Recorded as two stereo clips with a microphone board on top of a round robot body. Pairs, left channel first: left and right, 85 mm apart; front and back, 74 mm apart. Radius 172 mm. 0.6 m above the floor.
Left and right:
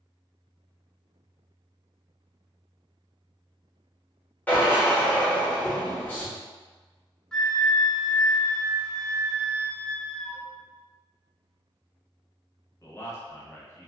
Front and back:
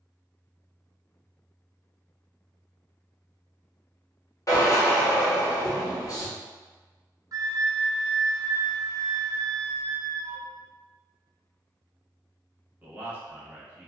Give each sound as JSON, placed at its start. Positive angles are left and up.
{"t": 4.5, "sound": "a drill", "azimuth_deg": 25, "distance_m": 1.4}
{"t": 7.3, "sound": "a flute", "azimuth_deg": 170, "distance_m": 0.7}
{"t": 12.8, "sound": "a man speaking", "azimuth_deg": 125, "distance_m": 1.2}